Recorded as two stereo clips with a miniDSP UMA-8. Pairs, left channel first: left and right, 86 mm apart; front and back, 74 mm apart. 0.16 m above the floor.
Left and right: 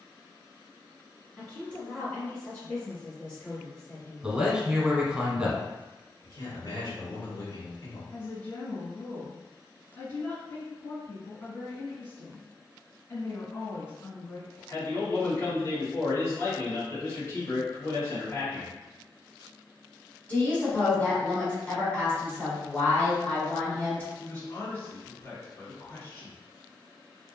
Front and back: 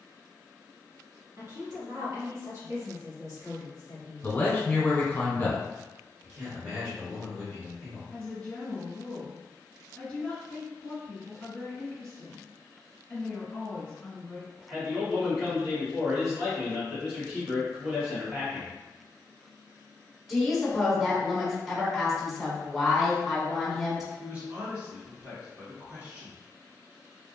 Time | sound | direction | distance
1.4 | a woman speaking | 155° left | 1.5 m
4.2 | a man speaking | 25° right | 1.1 m
6.2 | a man speaking | 110° left | 1.9 m
8.1 | a woman speaking | 70° left | 1.6 m
14.7 | a man speaking | 110° left | 1.7 m
20.3 | a woman speaking | 95° left | 1.4 m
24.2 | a man speaking | 130° left | 1.8 m